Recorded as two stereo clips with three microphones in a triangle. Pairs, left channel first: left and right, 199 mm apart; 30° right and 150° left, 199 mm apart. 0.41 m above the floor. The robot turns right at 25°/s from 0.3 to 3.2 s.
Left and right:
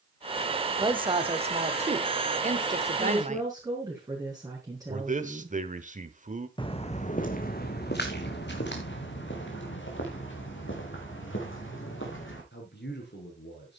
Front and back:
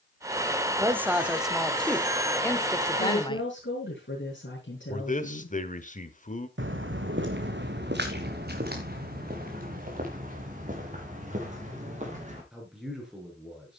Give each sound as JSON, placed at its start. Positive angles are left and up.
{"t": 0.8, "sound": "a woman speaking", "azimuth_deg": -140, "distance_m": 1.1}
{"t": 3.0, "sound": "a woman speaking", "azimuth_deg": -25, "distance_m": 5.5}
{"t": 4.9, "sound": "a man speaking", "azimuth_deg": -60, "distance_m": 1.4}
{"t": 6.6, "sound": "footsteps", "azimuth_deg": 155, "distance_m": 1.5}
{"t": 12.5, "sound": "a man speaking", "azimuth_deg": 65, "distance_m": 6.0}